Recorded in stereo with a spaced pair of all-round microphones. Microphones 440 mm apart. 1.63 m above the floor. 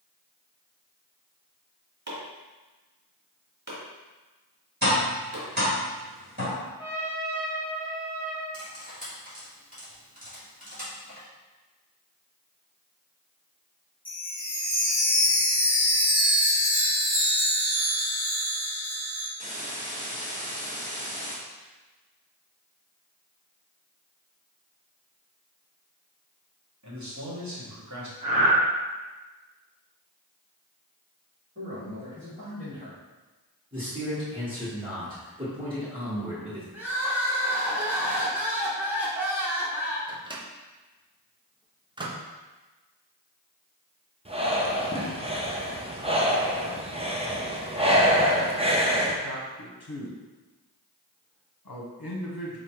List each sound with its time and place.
2.1 s chopping: 25° right (ahead or behind), 1.8 m
4.8 s tapping: 25° right (ahead or behind), 2 m
6.8 s a trumpet: 25° right (ahead or behind), 1.6 m
8.5 s cutlery clinking: 15° left (ahead or behind), 2.0 m
14.1 s a chime: 10° left (ahead or behind), 1.1 m
19.4 s a hiss: 20° right (ahead or behind), 0.9 m
26.8 s a man speaking: 45° right (ahead or behind), 1.3 m
28.2 s breathing: 50° right (ahead or behind), 1.4 m
31.6 s a man speaking: 20° right (ahead or behind), 2.0 m
33.7 s a man speaking: 20° right (ahead or behind), 1.3 m
36.7 s crying: 5° right (ahead or behind), 1.2 m
40.1 s a microwave: 10° right (ahead or behind), 0.6 m
44.2 s breathing: 15° right (ahead or behind), 0.6 m
49.2 s a man speaking: 55° left (ahead or behind), 0.8 m